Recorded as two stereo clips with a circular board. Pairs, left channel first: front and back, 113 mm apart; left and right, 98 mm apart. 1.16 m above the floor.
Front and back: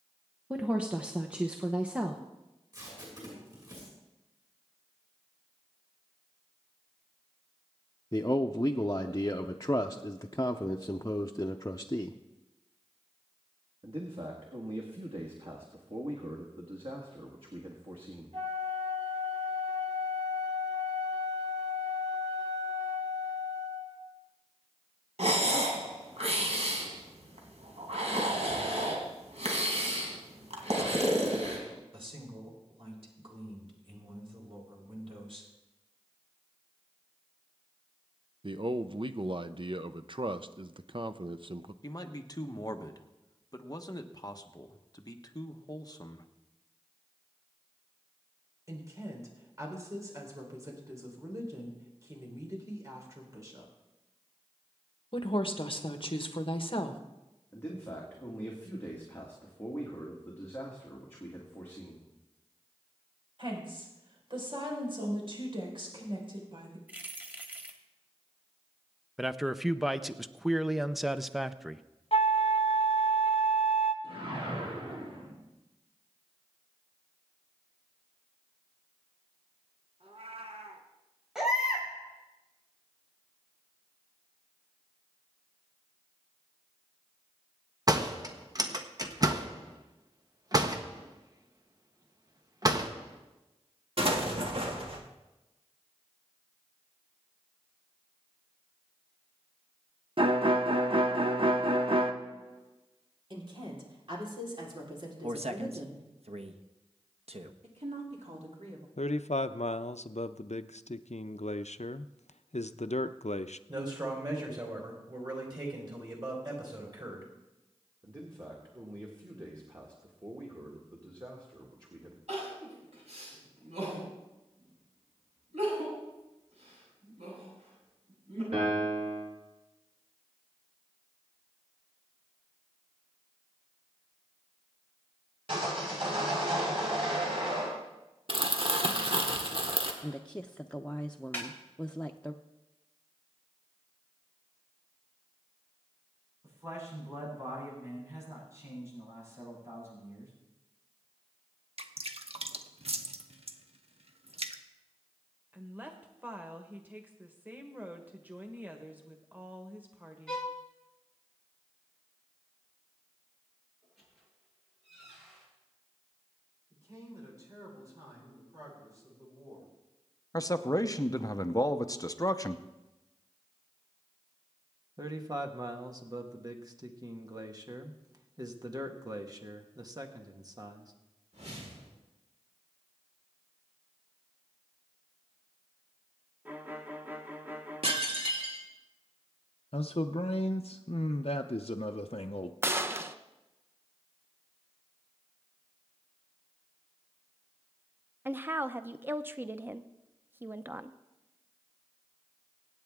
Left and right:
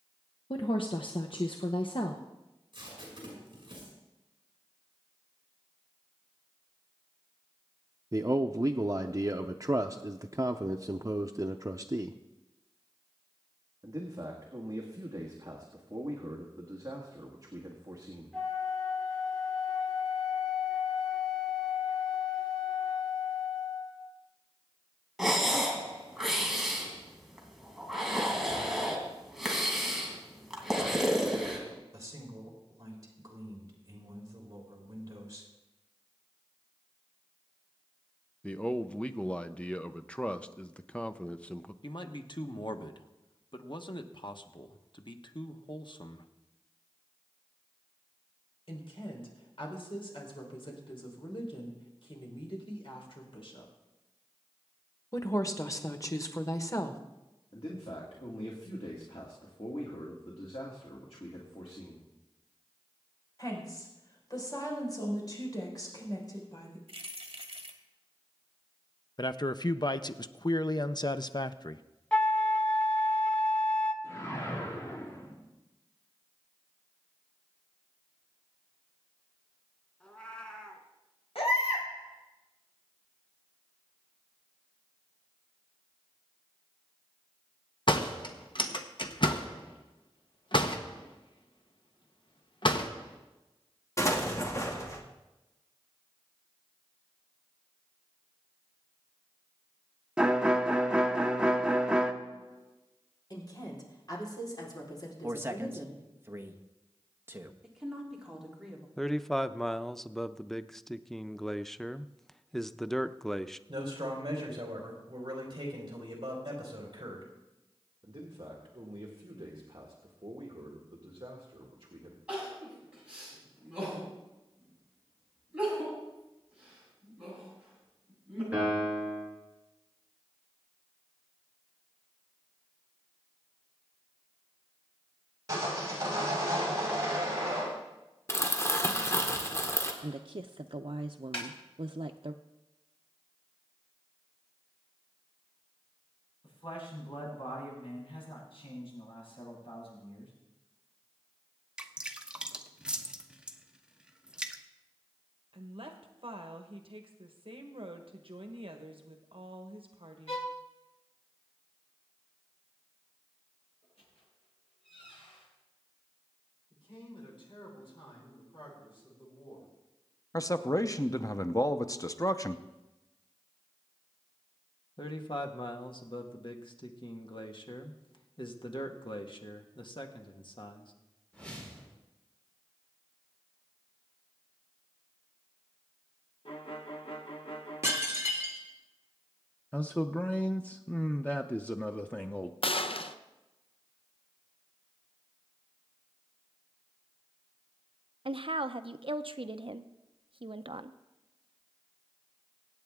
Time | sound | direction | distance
0.5 | a woman speaking | 100° left | 0.9 m
2.7 | tape being pulled | 125° right | 6 m
8.1 | a man speaking | 45° right | 0.6 m
13.8 | a man speaking | 145° right | 1.6 m
18.3 | a flute | 170° left | 3.5 m
25.2 | breathing | 175° right | 3 m
31.9 | a man speaking | 145° right | 3.5 m
38.4 | a man speaking | 165° left | 0.6 m
41.8 | a man speaking | 55° left | 1.0 m
48.7 | a woman speaking | 120° left | 4 m
55.1 | a woman speaking | 35° left | 1.3 m
57.5 | a man speaking | 70° left | 2.5 m
63.4 | a woman speaking | 140° left | 4.5 m
66.9 | keys jangling | 105° right | 1.4 m
69.2 | a man speaking | 90° left | 0.6 m
72.1 | a flute | 10° left | 0.6 m
74.0 | a whoosh | 150° left | 3.5 m
80.0 | a cat meowing | 170° left | 2.5 m
81.3 | a baby crying | 95° left | 4.5 m
87.9 | a door slam | 125° left | 1.1 m
94.0 | an explosion | 145° left | 2 m
100.2 | a violin | 170° right | 0.9 m
103.3 | a woman speaking | 135° left | 4 m
105.2 | a man speaking | 155° right | 1.1 m
107.6 | a woman speaking | 175° right | 3 m
109.0 | a man speaking | 5° left | 0.5 m
113.7 | a man speaking | 130° right | 4 m
118.0 | a man speaking | 130° right | 1.9 m
122.3 | crying | 170° right | 8.5 m
128.5 | a piano | 165° right | 9 m
135.5 | sawing | 145° right | 6 m
138.3 | crumpling | 150° left | 1.6 m
140.0 | a woman speaking | 80° right | 0.5 m
141.3 | a snare drum | 75° left | 4 m
146.4 | a man speaking | 115° left | 7.5 m
151.8 | dripping | 170° right | 0.9 m
155.5 | a woman speaking | 105° right | 1.3 m
160.3 | a violin | 80° left | 2 m
163.8 | a squeak | 90° left | 8 m
166.7 | a man speaking | 120° left | 8 m
170.3 | a man speaking | 45° left | 0.7 m
175.0 | a man speaking | 125° left | 1.4 m
181.3 | a whoosh | 165° left | 4 m
186.4 | a violin | 110° left | 1.2 m
187.8 | dishes clattering | 150° right | 2 m
189.7 | a man speaking | 15° left | 0.6 m
192.6 | a gunshot | 110° left | 0.6 m
198.2 | a woman speaking | 110° right | 0.5 m